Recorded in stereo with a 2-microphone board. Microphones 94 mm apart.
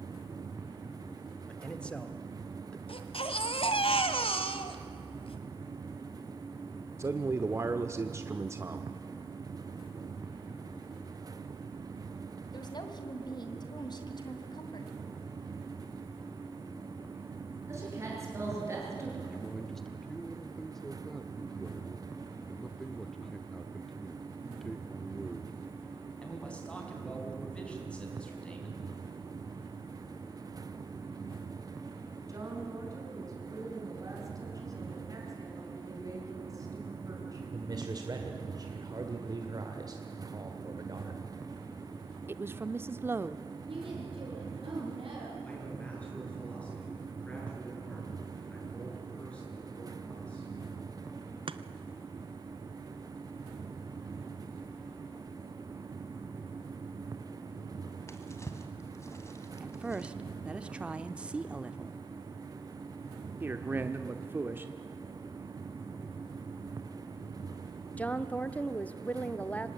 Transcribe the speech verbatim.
But in itself. Suddenly, the wireless instruments hum. There was no human being to whom she could turn for comfort. Such a cat spells death to her. Just a few little things like that. Nothing much can't happen to you. You take my word. And we must talk about what provisions in this retainer. John Norton was putting the last touches on the cat's nail and made him a stupid perch. When Mistress read it, she could hardly believe her eyes and called for her daughter. It was from Missus Lowe. You didn't do it. Oh no. I am a master of philosophy, graduate of Harvard. I hold a person of fourth class. First, let us try and see a little. Peter grinned and looked foolish. John Thornton was whittling the last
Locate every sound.
1.5 s a man speaking: 10° left (ahead or behind), 1.4 m
2.9 s a baby crying: 80° left, 1.5 m
7.0 s a man speaking: 30° right (ahead or behind), 0.9 m
12.5 s a woman speaking: 50° left (ahead or behind), 2.5 m
17.7 s a woman speaking: 30° right (ahead or behind), 8.5 m
19.3 s a man speaking: 5° left (ahead or behind), 1.0 m
26.2 s a man speaking: 10° left (ahead or behind), 4.5 m
32.3 s a woman speaking: 40° right (ahead or behind), 5.5 m
37.5 s a man speaking: 45° right (ahead or behind), 2.0 m
42.3 s a woman speaking: 25° right (ahead or behind), 0.8 m
43.7 s a woman speaking: 60° right (ahead or behind), 6.5 m
45.4 s a man speaking: 10° left (ahead or behind), 8.5 m
51.5 s chopping: 70° right (ahead or behind), 0.8 m
58.1 s a drawer: 30° left (ahead or behind), 2.0 m
59.6 s a woman speaking: 10° right (ahead or behind), 0.8 m
63.4 s a man speaking: 20° right (ahead or behind), 1.0 m
68.0 s a woman speaking: 15° left (ahead or behind), 0.9 m